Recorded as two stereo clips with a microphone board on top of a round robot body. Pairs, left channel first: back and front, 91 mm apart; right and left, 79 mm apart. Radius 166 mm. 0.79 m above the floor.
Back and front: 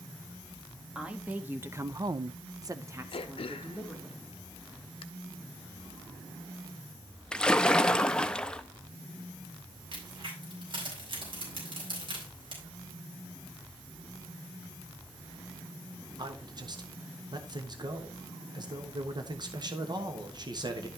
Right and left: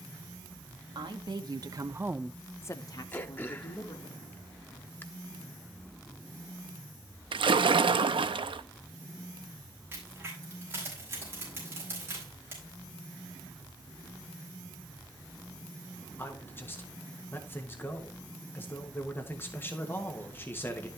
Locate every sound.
0.9 s a woman speaking: 75° left, 1.3 m; by 4.1 s 75° right, 1.7 m
3.1 s throat clearing: 155° right, 0.6 m
7.3 s a splash: 100° left, 0.5 m
9.9 s a crack: 25° left, 4.5 m
16.2 s a man speaking: 30° right, 1.4 m